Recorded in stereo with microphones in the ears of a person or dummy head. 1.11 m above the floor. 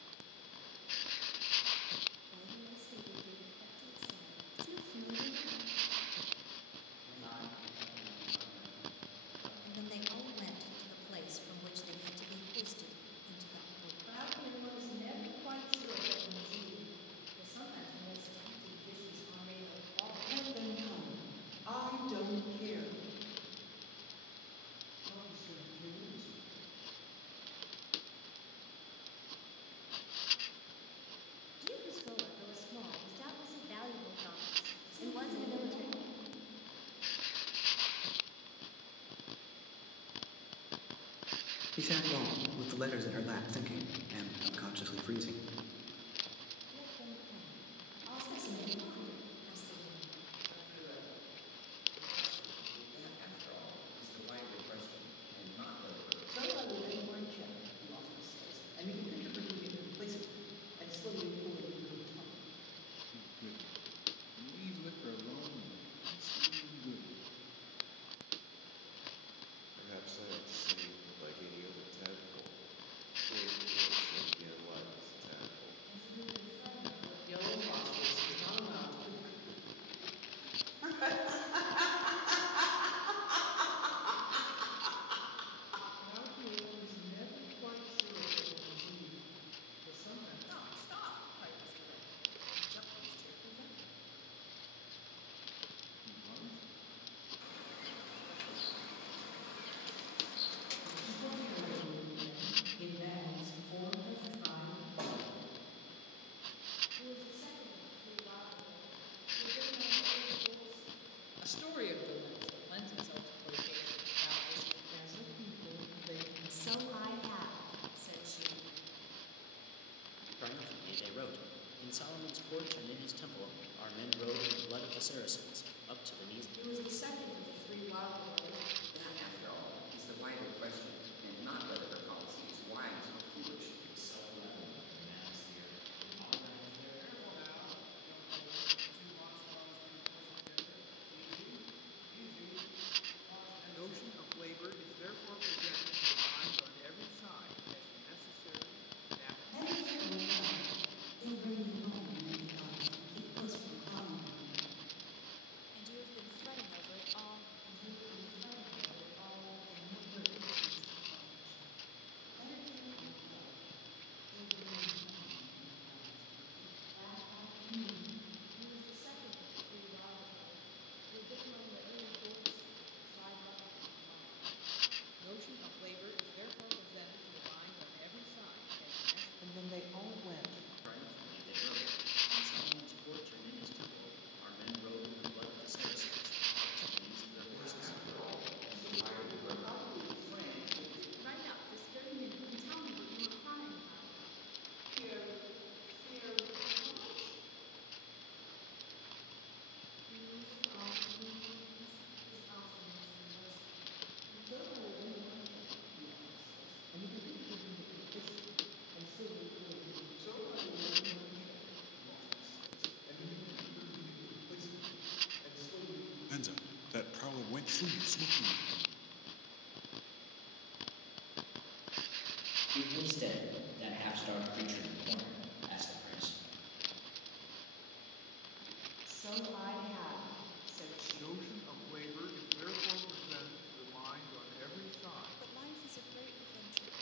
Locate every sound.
2.3 s a woman speaking: 35° right (ahead or behind), 0.8 m
4.5 s a woman speaking: 60° right (ahead or behind), 1.0 m
7.0 s a man speaking: 20° left (ahead or behind), 4 m
9.6 s a woman speaking: 60° left (ahead or behind), 1.3 m
14.1 s a woman speaking: 40° right (ahead or behind), 2.5 m
20.3 s a woman speaking: centre (ahead or behind), 3.5 m
25.1 s a man speaking: 35° left (ahead or behind), 4.5 m
31.6 s a woman speaking: centre (ahead or behind), 1.5 m
34.9 s a woman speaking: 40° right (ahead or behind), 3.5 m
41.8 s a man speaking: 5° right (ahead or behind), 1.0 m
46.7 s a woman speaking: 35° right (ahead or behind), 1.6 m
48.1 s a woman speaking: 45° left (ahead or behind), 3.5 m
50.5 s a man speaking: 60° right (ahead or behind), 3.5 m
52.9 s a man speaking: 50° left (ahead or behind), 4.5 m
56.3 s a man speaking: centre (ahead or behind), 3 m
63.1 s a man speaking: 35° left (ahead or behind), 0.8 m
69.8 s a man speaking: 35° right (ahead or behind), 0.9 m
75.8 s a woman speaking: 65° right (ahead or behind), 3 m
77.3 s a woman speaking: 50° left (ahead or behind), 2.5 m
79.0 s laughter: 25° right (ahead or behind), 2.5 m
86.0 s a woman speaking: 65° left (ahead or behind), 1.3 m
90.5 s a woman speaking: 65° left (ahead or behind), 1.7 m
96.0 s a man speaking: 45° left (ahead or behind), 1.7 m
97.4 s a bird: 65° left (ahead or behind), 1.0 m
100.8 s a woman speaking: 75° left (ahead or behind), 3 m
105.0 s a door slam: 50° right (ahead or behind), 3 m
107.0 s a woman speaking: 55° right (ahead or behind), 1.6 m
111.4 s a woman speaking: 40° left (ahead or behind), 1.3 m
114.9 s a woman speaking: 20° right (ahead or behind), 1.7 m
116.5 s a woman speaking: 80° right, 1.5 m
120.4 s a man speaking: 25° left (ahead or behind), 0.8 m
126.6 s a woman speaking: 75° left (ahead or behind), 2.5 m
128.9 s a man speaking: 60° right (ahead or behind), 1.8 m
133.8 s a man speaking: 55° right (ahead or behind), 3 m
137.0 s a man speaking: 60° left (ahead or behind), 1.8 m
143.7 s a man speaking: 15° left (ahead or behind), 1.0 m
149.5 s a woman speaking: 60° left (ahead or behind), 4 m
155.8 s a woman speaking: 25° left (ahead or behind), 0.7 m
157.6 s a woman speaking: 50° right (ahead or behind), 5 m
159.7 s a woman speaking: 15° left (ahead or behind), 2 m
162.3 s a woman speaking: 55° right (ahead or behind), 2.5 m
166.9 s a woman speaking: 70° right (ahead or behind), 4 m
168.6 s a woman speaking: 55° right (ahead or behind), 1.1 m
175.2 s a man speaking: 35° right (ahead or behind), 0.7 m
179.4 s a woman speaking: 15° right (ahead or behind), 1.1 m
180.8 s a man speaking: 80° left, 1.6 m
187.5 s a man speaking: 70° right (ahead or behind), 3 m
189.6 s a woman speaking: 25° right (ahead or behind), 3 m
191.0 s a woman speaking: 60° right (ahead or behind), 1.1 m
194.9 s a woman speaking: 55° right (ahead or behind), 3.5 m
200.1 s a woman speaking: 85° right, 4.5 m
204.4 s a man speaking: 45° right (ahead or behind), 1.5 m
210.2 s a man speaking: 55° left (ahead or behind), 3.5 m
216.3 s a man speaking: 45° left (ahead or behind), 0.6 m
222.7 s a man speaking: 40° right (ahead or behind), 2.5 m
229.1 s a woman speaking: centre (ahead or behind), 2 m
231.2 s a man speaking: 5° left (ahead or behind), 0.9 m
235.4 s a woman speaking: 40° left (ahead or behind), 0.7 m